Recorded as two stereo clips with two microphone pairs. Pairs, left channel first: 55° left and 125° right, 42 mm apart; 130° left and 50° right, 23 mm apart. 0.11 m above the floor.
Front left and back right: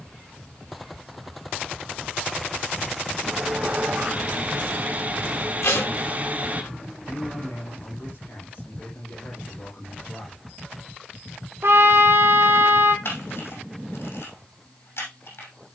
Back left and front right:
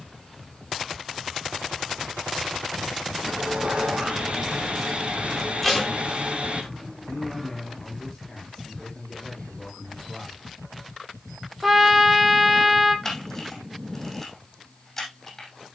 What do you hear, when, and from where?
3.3 s sawing: 75° right, 3 m
5.6 s tape being pulled: 55° left, 3 m
7.1 s a man speaking: 100° left, 7 m
11.6 s a trumpet: 135° right, 1.8 m
13.1 s a camera shutter: 65° left, 5.5 m